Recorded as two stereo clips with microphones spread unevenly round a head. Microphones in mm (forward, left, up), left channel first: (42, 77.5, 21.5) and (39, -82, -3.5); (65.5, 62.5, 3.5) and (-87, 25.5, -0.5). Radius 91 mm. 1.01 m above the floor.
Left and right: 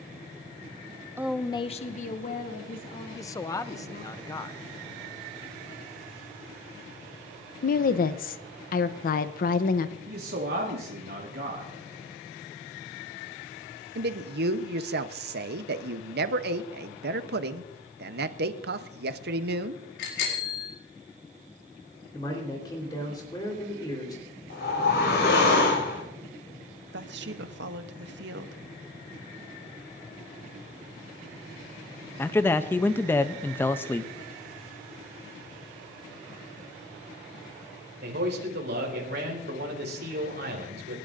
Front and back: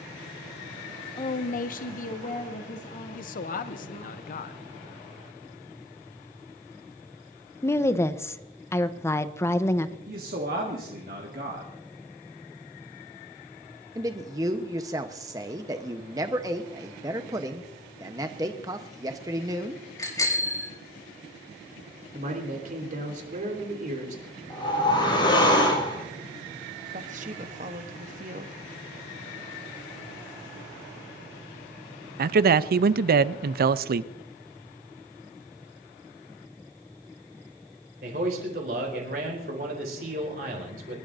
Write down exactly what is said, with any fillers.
Oh, may she be aware of his He's eyes. so obviously not a god. Merely this, I replied, bridling up. He is so obviously not a god. And didn't you yourself say that you never ate a better pudding than that date puff yesterday noon? The mighty Melking down square over the ears. Bathsheba followed to the field. After that, he went to bed and fell asleep. They hoisted the lug and ran for one of the seal islands with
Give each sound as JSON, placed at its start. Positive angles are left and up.
{"t": 1.2, "sound": "a woman speaking", "azimuth_deg": -40, "distance_m": 0.5}
{"t": 3.1, "sound": "a man speaking", "azimuth_deg": 15, "distance_m": 0.7}
{"t": 7.6, "sound": "a woman speaking", "azimuth_deg": 80, "distance_m": 0.7}
{"t": 10.1, "sound": "a man speaking", "azimuth_deg": -120, "distance_m": 1.7}
{"t": 13.9, "sound": "a man speaking", "azimuth_deg": -95, "distance_m": 0.9}
{"t": 20.0, "sound": "a bicycle bell", "azimuth_deg": 85, "distance_m": 4.0}
{"t": 22.1, "sound": "a man speaking", "azimuth_deg": 160, "distance_m": 4.0}
{"t": 24.5, "sound": "a whoosh", "azimuth_deg": 75, "distance_m": 5.5}
{"t": 26.9, "sound": "a woman speaking", "azimuth_deg": -115, "distance_m": 1.0}
{"t": 32.2, "sound": "a man speaking", "azimuth_deg": 170, "distance_m": 0.6}
{"t": 38.0, "sound": "a man speaking", "azimuth_deg": -120, "distance_m": 4.5}